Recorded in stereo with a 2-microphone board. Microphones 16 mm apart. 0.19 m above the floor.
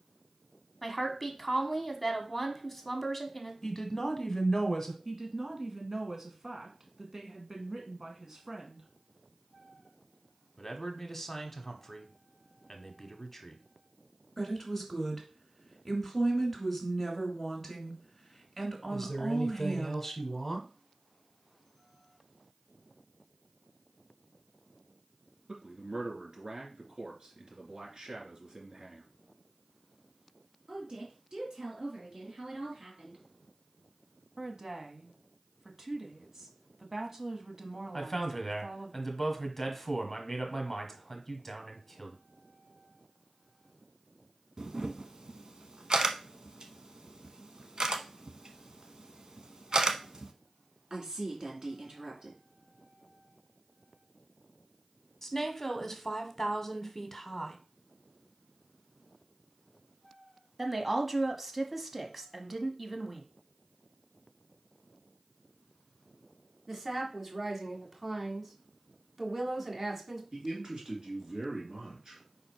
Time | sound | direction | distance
0.8 | a woman speaking | 5° left (ahead or behind) | 1.2 m
3.6 | a woman speaking | 25° left (ahead or behind) | 1.0 m
5.0 | a woman speaking | 30° right (ahead or behind) | 1.4 m
10.6 | a man speaking | 15° left (ahead or behind) | 1.0 m
14.4 | a woman speaking | centre (ahead or behind) | 1.9 m
18.9 | a man speaking | 20° left (ahead or behind) | 1.0 m
25.5 | a man speaking | 50° right (ahead or behind) | 2.5 m
30.7 | a woman speaking | 55° right (ahead or behind) | 4 m
34.4 | a woman speaking | 30° right (ahead or behind) | 1.1 m
37.9 | a man speaking | 15° left (ahead or behind) | 1.4 m
44.6 | a camera shutter | 50° right (ahead or behind) | 0.8 m
50.9 | a woman speaking | 40° right (ahead or behind) | 3 m
55.2 | a woman speaking | 20° left (ahead or behind) | 1.1 m
60.6 | a woman speaking | 15° right (ahead or behind) | 1.0 m
66.7 | a woman speaking | 20° right (ahead or behind) | 1.6 m
70.3 | a man speaking | 50° right (ahead or behind) | 3 m